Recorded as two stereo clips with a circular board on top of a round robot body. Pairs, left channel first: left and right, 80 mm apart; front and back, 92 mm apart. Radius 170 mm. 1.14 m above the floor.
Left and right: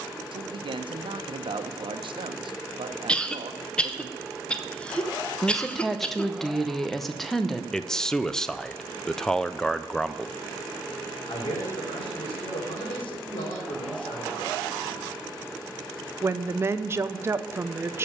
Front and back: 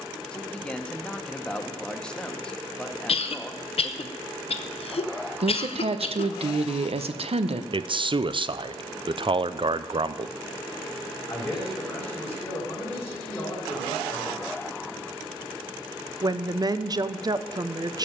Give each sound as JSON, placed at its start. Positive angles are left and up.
{"t": 0.3, "sound": "a man speaking", "azimuth_deg": -80, "distance_m": 1.3}
{"t": 3.1, "sound": "a cough", "azimuth_deg": 10, "distance_m": 1.0}
{"t": 5.4, "sound": "a woman speaking", "azimuth_deg": 175, "distance_m": 0.9}
{"t": 7.7, "sound": "a man speaking", "azimuth_deg": 170, "distance_m": 0.7}
{"t": 11.3, "sound": "a man speaking", "azimuth_deg": 70, "distance_m": 4.5}
{"t": 16.2, "sound": "a woman speaking", "azimuth_deg": -145, "distance_m": 0.8}